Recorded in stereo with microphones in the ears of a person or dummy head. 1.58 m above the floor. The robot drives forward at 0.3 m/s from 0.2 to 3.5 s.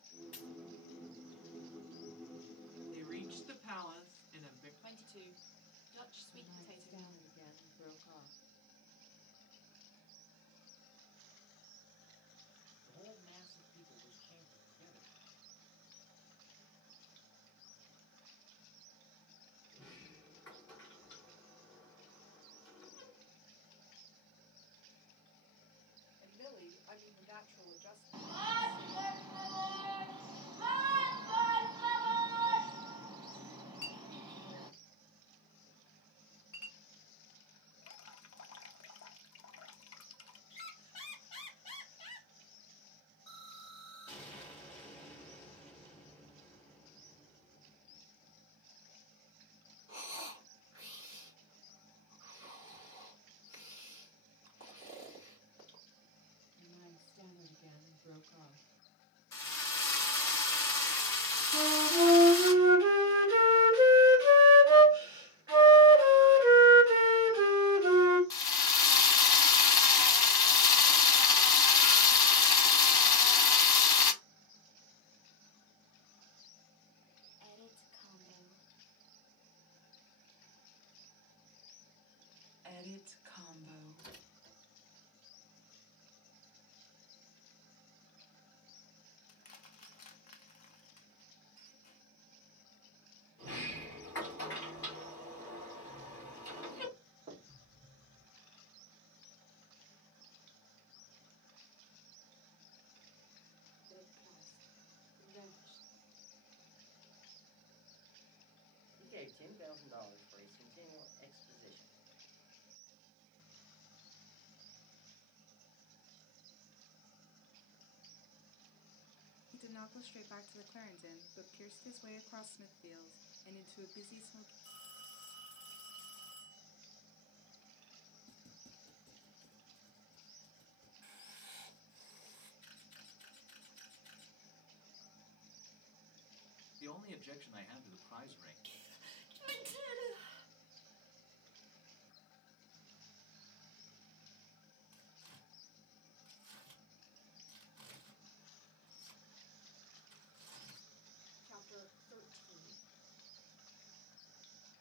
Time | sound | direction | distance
0.3 | a dropped coin | 30° left (ahead or behind) | 3.5 m
2.9 | a woman speaking | 10° left (ahead or behind) | 2.5 m
4.8 | a woman speaking | 50° left (ahead or behind) | 2.5 m
6.3 | a woman speaking | 60° left (ahead or behind) | 0.5 m
12.9 | a man speaking | 35° left (ahead or behind) | 2 m
19.7 | a sliding door | 20° left (ahead or behind) | 2.5 m
26.2 | a woman speaking | 35° left (ahead or behind) | 3 m
28.1 | a shout | 15° right (ahead or behind) | 0.6 m
33.8 | a clink | 65° left (ahead or behind) | 1.7 m
37.8 | dripping | 75° left (ahead or behind) | 0.7 m
40.5 | a squeak | 30° left (ahead or behind) | 0.7 m
43.3 | an explosion | 25° left (ahead or behind) | 2 m
49.9 | breathing | 45° left (ahead or behind) | 4 m
56.6 | a woman speaking | 35° left (ahead or behind) | 2 m
59.3 | a drill | 20° left (ahead or behind) | 0.5 m
61.5 | a flute | 15° right (ahead or behind) | 1.5 m
68.3 | a drill | 15° left (ahead or behind) | 0.7 m
77.4 | a woman speaking | 35° left (ahead or behind) | 2.5 m
82.6 | a woman speaking | centre (ahead or behind) | 1.9 m
84.0 | tearing paper | 35° left (ahead or behind) | 3.5 m
89.3 | crushing | 45° left (ahead or behind) | 0.6 m
93.4 | a sliding door | 25° left (ahead or behind) | 3 m
95.9 | an explosion | 5° right (ahead or behind) | 1.1 m
97.3 | knocking | 30° right (ahead or behind) | 1.0 m
103.9 | a woman speaking | 45° left (ahead or behind) | 3.5 m
109.0 | a man speaking | 10° right (ahead or behind) | 1.4 m
119.5 | a woman speaking | 60° left (ahead or behind) | 0.5 m
124.6 | a phone ringing | 30° left (ahead or behind) | 2 m
128.3 | footsteps | 25° right (ahead or behind) | 1.6 m
131.0 | writing | 5° right (ahead or behind) | 1.7 m
132.6 | a camera shutter | 45° left (ahead or behind) | 1.3 m
136.8 | a man speaking | 70° left (ahead or behind) | 1.5 m
138.6 | a sneeze | 25° right (ahead or behind) | 0.7 m
144.9 | tearing paper | 20° right (ahead or behind) | 1.8 m
151.4 | a woman speaking | 45° left (ahead or behind) | 1.7 m